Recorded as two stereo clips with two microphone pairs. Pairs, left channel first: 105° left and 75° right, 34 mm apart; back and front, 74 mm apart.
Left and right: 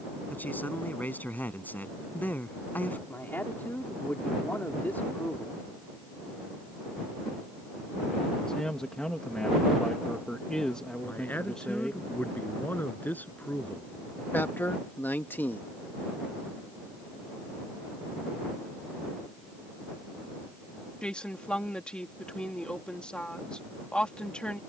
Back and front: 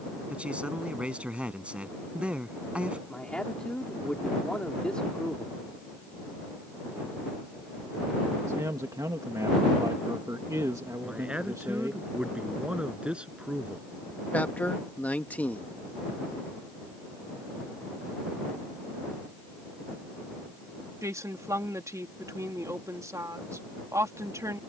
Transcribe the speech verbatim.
But she suddenly raised her head and said, "There, I have..." My attitude would be one of disapproval. Sam's account of the matter of Clyde Parker is, I will My attitude say, would be one of disapproval. Chapter nineteen. Jason flung the teeth between the open sods, often turned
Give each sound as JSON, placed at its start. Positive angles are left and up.
{"t": 0.3, "sound": "a man speaking", "azimuth_deg": 75}
{"t": 3.1, "sound": "a man speaking", "azimuth_deg": 105}
{"t": 8.5, "sound": "a man speaking", "azimuth_deg": 40}
{"t": 11.0, "sound": "a man speaking", "azimuth_deg": 75}
{"t": 14.3, "sound": "a man speaking", "azimuth_deg": 115}
{"t": 21.0, "sound": "a woman speaking", "azimuth_deg": 45}